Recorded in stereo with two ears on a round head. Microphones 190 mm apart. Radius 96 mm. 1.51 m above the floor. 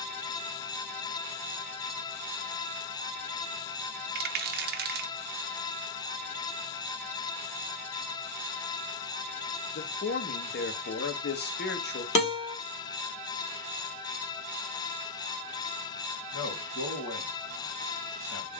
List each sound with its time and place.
4.2 s a rattle: 45° right (ahead or behind), 0.6 m
9.8 s a man speaking: 50° left (ahead or behind), 0.8 m
12.2 s a guitar: 35° left (ahead or behind), 1.4 m
16.3 s a man speaking: 60° left (ahead or behind), 1.4 m